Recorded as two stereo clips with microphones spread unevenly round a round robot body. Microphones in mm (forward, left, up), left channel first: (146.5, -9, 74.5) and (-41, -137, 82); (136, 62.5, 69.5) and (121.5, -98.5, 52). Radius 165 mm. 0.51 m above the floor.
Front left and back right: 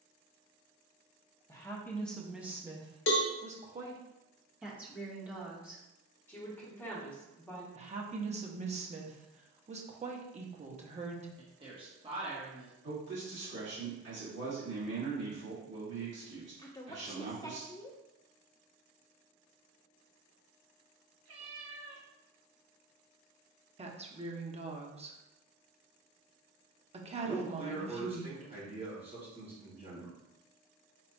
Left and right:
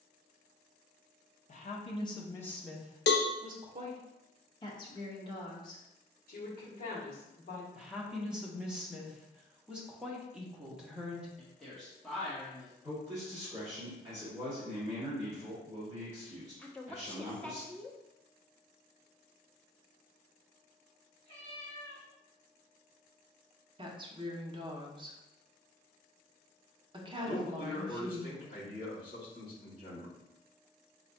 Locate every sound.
1.5 s a woman speaking: 100° left, 0.9 m; by 4.0 s 100° right, 1.1 m
3.1 s a cowbell: 75° left, 0.6 m
4.6 s a woman speaking: 130° left, 1.2 m
6.3 s a woman speaking: 115° left, 1.3 m
7.8 s a woman speaking: 160° right, 0.9 m
11.4 s a woman speaking: 175° right, 1.1 m
12.8 s a man speaking: 160° right, 1.8 m
16.6 s a woman speaking: straight ahead, 0.9 m
21.2 s a cat meowing: 150° right, 1.4 m
23.8 s a woman speaking: 100° right, 0.9 m
27.2 s a man speaking: 150° left, 1.4 m